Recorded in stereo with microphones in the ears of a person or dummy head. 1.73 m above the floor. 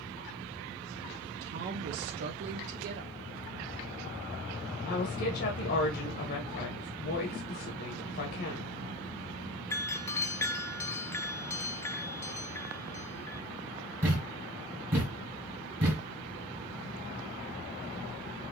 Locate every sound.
1.4 s a woman speaking: 45° right (ahead or behind), 0.7 m
4.8 s a woman speaking: 60° left (ahead or behind), 1.3 m
9.7 s a doorbell: 15° left (ahead or behind), 0.7 m
14.0 s a thud: 10° right (ahead or behind), 1.7 m